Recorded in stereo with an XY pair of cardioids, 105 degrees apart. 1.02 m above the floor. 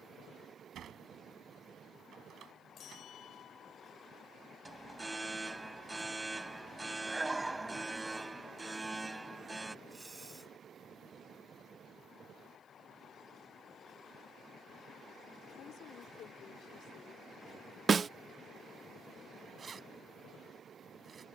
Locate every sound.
0.8 s a sliding door: 65° right
2.8 s a bell: 60° left
4.7 s an alarm: 15° right
9.8 s breathing: 20° right
15.6 s a woman speaking: 65° left
17.9 s a snare drum: 40° right
19.6 s keys jangling: 40° right